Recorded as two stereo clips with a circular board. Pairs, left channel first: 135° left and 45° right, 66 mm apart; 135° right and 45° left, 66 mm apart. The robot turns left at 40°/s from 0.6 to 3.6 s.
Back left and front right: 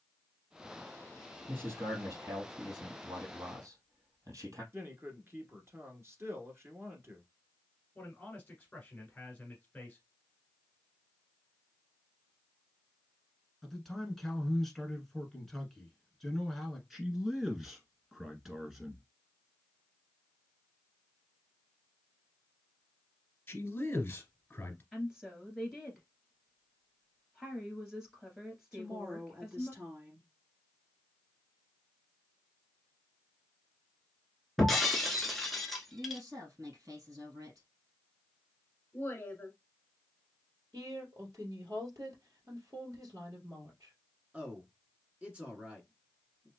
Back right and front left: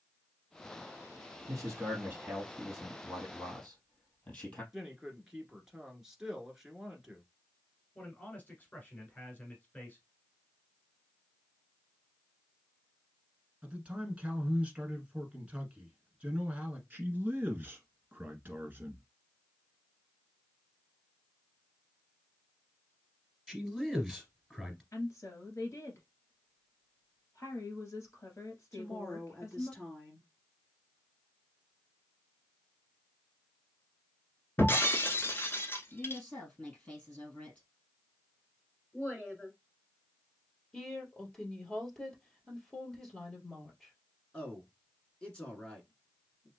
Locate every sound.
1.5 s a man speaking: 10° left, 2.5 m; by 4.6 s 70° right, 2.5 m
4.7 s a man speaking: 35° right, 1.4 m
8.0 s a man speaking: 175° right, 1.4 m
13.6 s a man speaking: 55° left, 1.1 m
16.9 s a man speaking: 35° left, 1.4 m
23.5 s a man speaking: 145° left, 1.6 m
24.9 s a woman speaking: 125° right, 2 m
28.7 s a woman speaking: 70° right, 2 m
34.6 s breaking glass: 135° right, 0.9 m
35.9 s a woman speaking: 70° right, 3 m
38.9 s a woman speaking: 165° left, 1.4 m
40.7 s a woman speaking: 55° right, 1.9 m
44.3 s a man speaking: 90° right, 1.4 m